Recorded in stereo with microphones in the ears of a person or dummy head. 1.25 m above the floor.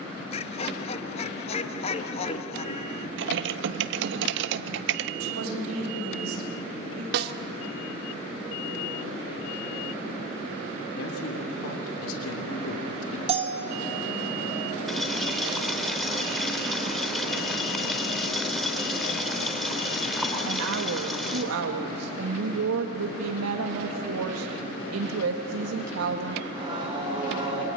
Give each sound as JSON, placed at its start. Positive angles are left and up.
{"t": 0.3, "sound": "laughter", "side_deg": 35, "distance_m": 2.5}
{"t": 3.2, "sound": "typing on a keyboard", "side_deg": -65, "distance_m": 1.1}
{"t": 5.2, "sound": "a woman speaking", "side_deg": -85, "distance_m": 8.0}
{"t": 7.1, "sound": "a snare drum", "side_deg": -55, "distance_m": 1.7}
{"t": 11.0, "sound": "a man speaking", "side_deg": 90, "distance_m": 3.0}
{"t": 13.3, "sound": "a bell", "side_deg": -35, "distance_m": 1.5}
{"t": 14.9, "sound": "boiling", "side_deg": 5, "distance_m": 4.0}
{"t": 20.4, "sound": "a woman speaking", "side_deg": -85, "distance_m": 1.7}
{"t": 26.4, "sound": "singing", "side_deg": -25, "distance_m": 4.5}